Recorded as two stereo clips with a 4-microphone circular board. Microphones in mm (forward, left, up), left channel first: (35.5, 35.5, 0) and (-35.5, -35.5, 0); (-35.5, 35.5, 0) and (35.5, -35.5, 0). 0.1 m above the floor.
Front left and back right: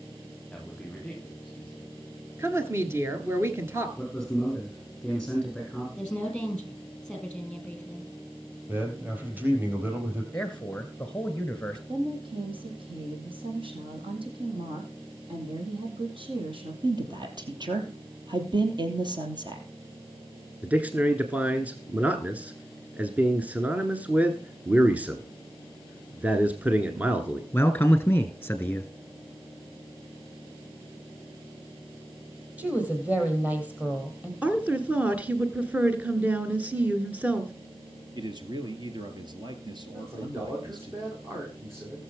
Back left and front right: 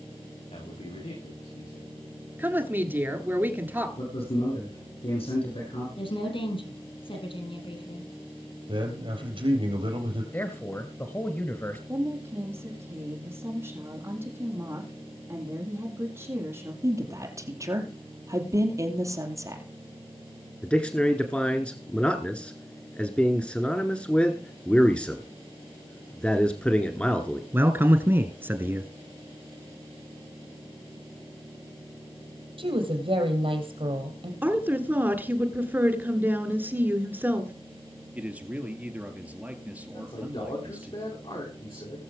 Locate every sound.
0.5 s a man speaking: 125° left, 9.5 m
2.4 s a woman speaking: 100° right, 1.5 m
4.0 s a man speaking: 130° left, 4.5 m
6.0 s a woman speaking: 125° left, 3.5 m
8.7 s a man speaking: 65° right, 3.5 m
10.3 s a man speaking: 110° left, 1.2 m
11.9 s a woman speaking: 110° right, 4 m
16.8 s a woman speaking: 100° right, 2.5 m
20.6 s a man speaking: 170° right, 1.1 m
27.5 s a man speaking: 5° right, 1.3 m
32.6 s a woman speaking: 60° right, 3 m
34.4 s a woman speaking: 80° right, 1.3 m
38.1 s a man speaking: 115° right, 1.8 m
39.9 s a man speaking: 165° left, 7 m